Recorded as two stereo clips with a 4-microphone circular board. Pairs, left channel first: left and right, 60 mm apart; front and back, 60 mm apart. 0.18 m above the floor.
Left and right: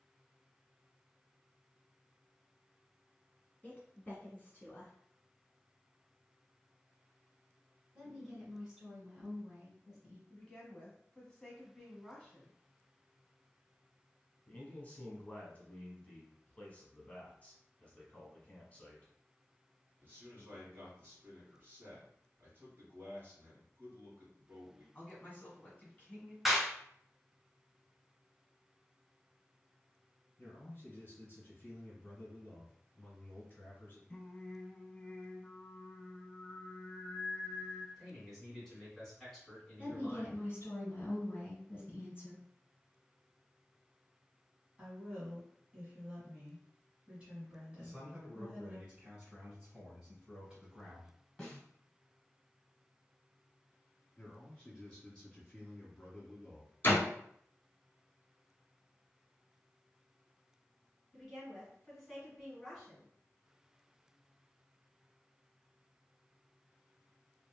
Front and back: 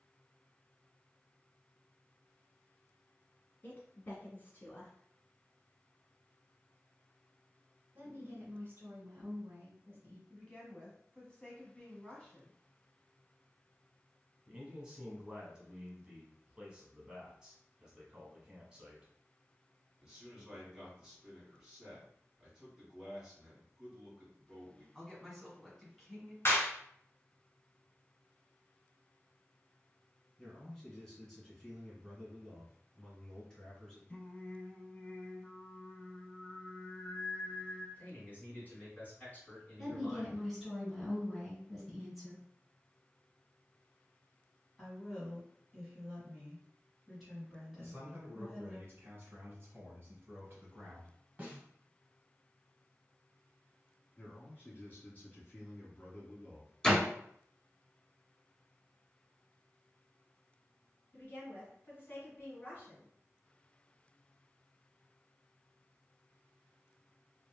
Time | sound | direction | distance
3.6 | a woman speaking | 45° left | 1.5 m
8.0 | a woman speaking | 160° right | 1.5 m
10.3 | a woman speaking | 35° left | 1.1 m
14.5 | a man speaking | 120° left | 1.1 m
20.0 | a man speaking | 110° right | 1.9 m
24.9 | a woman speaking | 95° left | 1.7 m
26.4 | a clap | 5° right | 1.6 m
30.4 | a man speaking | 70° left | 1.7 m
34.1 | singing | 45° left | 0.6 m
38.0 | a man speaking | 10° left | 1.8 m
39.8 | a woman speaking | 90° left | 1.8 m
44.8 | a woman speaking | 100° right | 1.4 m
47.8 | a man speaking | 165° right | 1.5 m
51.4 | a snare drum | 165° left | 1.4 m
54.2 | a man speaking | 25° left | 1.8 m
56.8 | a door slam | 70° left | 1.2 m
61.1 | a woman speaking | 10° right | 1.9 m